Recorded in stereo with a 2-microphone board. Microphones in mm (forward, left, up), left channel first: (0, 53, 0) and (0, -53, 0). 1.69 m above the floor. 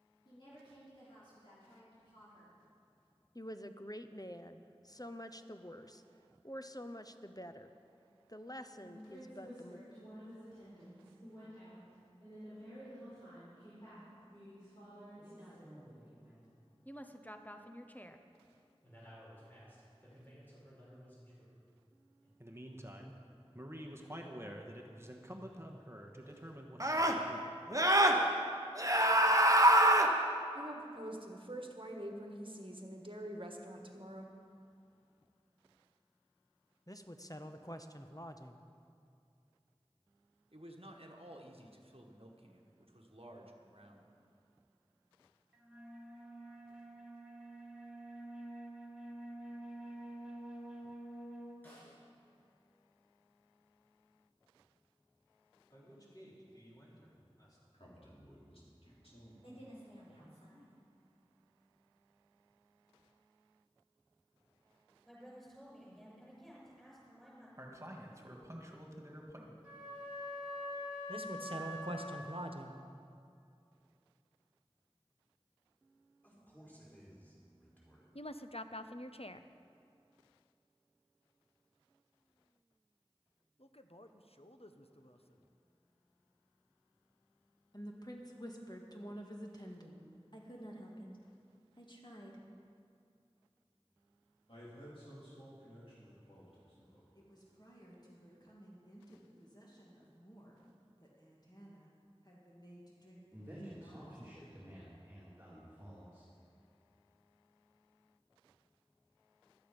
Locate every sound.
0.2 s a woman speaking: 50° left (ahead or behind), 4 m
3.4 s a woman speaking: 35° left (ahead or behind), 0.7 m
8.8 s a woman speaking: 45° left (ahead or behind), 4.5 m
15.2 s a man speaking: 10° right (ahead or behind), 6 m
16.9 s a woman speaking: 15° left (ahead or behind), 0.8 m
18.8 s a man speaking: 20° left (ahead or behind), 5.5 m
22.4 s a man speaking: 25° right (ahead or behind), 1.1 m
26.8 s a scream: 30° right (ahead or behind), 1.0 m
30.6 s a woman speaking: 55° right (ahead or behind), 1.5 m
36.9 s a man speaking: 35° left (ahead or behind), 0.7 m
40.5 s a man speaking: 65° right (ahead or behind), 1.2 m
45.5 s a flute: 10° right (ahead or behind), 1.3 m
51.6 s a snare drum: 20° left (ahead or behind), 6.5 m
55.7 s a man speaking: 35° left (ahead or behind), 3.5 m
57.7 s a man speaking: 70° left (ahead or behind), 4 m
59.4 s a woman speaking: 70° left (ahead or behind), 6 m
65.0 s a woman speaking: 5° left (ahead or behind), 6.5 m
67.6 s a man speaking: 30° right (ahead or behind), 1.8 m
69.6 s a flute: 10° right (ahead or behind), 6 m
71.1 s a man speaking: 60° right (ahead or behind), 1.2 m
76.2 s a man speaking: 15° left (ahead or behind), 4.5 m
78.2 s a woman speaking: 70° left (ahead or behind), 0.6 m
83.6 s a man speaking: 70° left (ahead or behind), 0.8 m
87.7 s a woman speaking: 40° left (ahead or behind), 1.6 m
90.3 s a woman speaking: 50° left (ahead or behind), 2.5 m
94.5 s a man speaking: 65° left (ahead or behind), 3.5 m
97.2 s a woman speaking: 40° left (ahead or behind), 2 m
103.3 s a man speaking: 20° right (ahead or behind), 3 m